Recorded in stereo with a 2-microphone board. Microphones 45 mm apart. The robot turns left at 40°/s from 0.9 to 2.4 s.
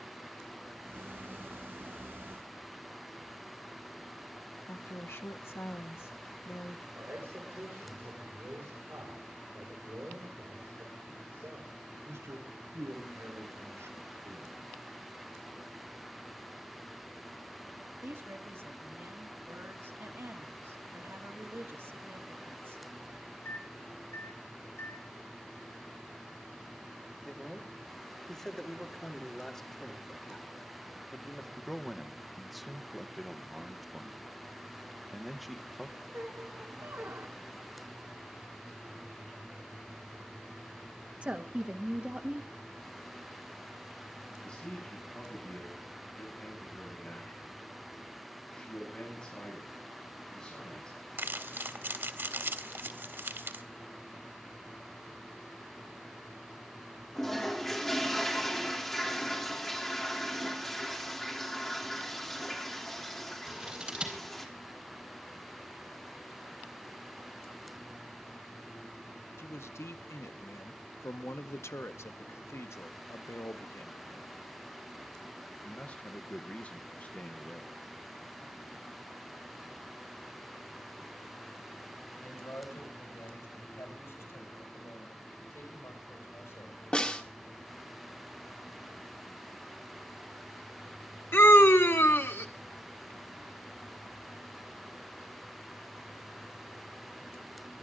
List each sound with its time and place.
4.7 s a woman speaking: 70° left (ahead or behind), 1.1 m
7.0 s a man speaking: 65° right (ahead or behind), 6 m
12.1 s a man speaking: 90° right, 4.5 m
18.0 s a woman speaking: 70° right (ahead or behind), 1.6 m
23.4 s a microwave: 75° left (ahead or behind), 6.5 m
27.2 s a man speaking: 10° left (ahead or behind), 2 m
31.6 s a man speaking: centre (ahead or behind), 0.7 m
36.1 s a squeak: 70° right (ahead or behind), 2 m
41.2 s a woman speaking: 25° right (ahead or behind), 1.5 m
44.3 s a man speaking: 25° left (ahead or behind), 9 m
51.2 s crumpling: 65° right (ahead or behind), 1.5 m
57.1 s a toilet flushing: 10° left (ahead or behind), 3 m
63.5 s scissors: 20° right (ahead or behind), 4 m
69.4 s a man speaking: 85° left, 0.6 m
75.6 s a man speaking: 35° left (ahead or behind), 0.7 m
82.2 s a man speaking: 85° left, 6 m
86.9 s a snare drum: 25° left (ahead or behind), 1.7 m
91.3 s a scream: 70° left (ahead or behind), 1.7 m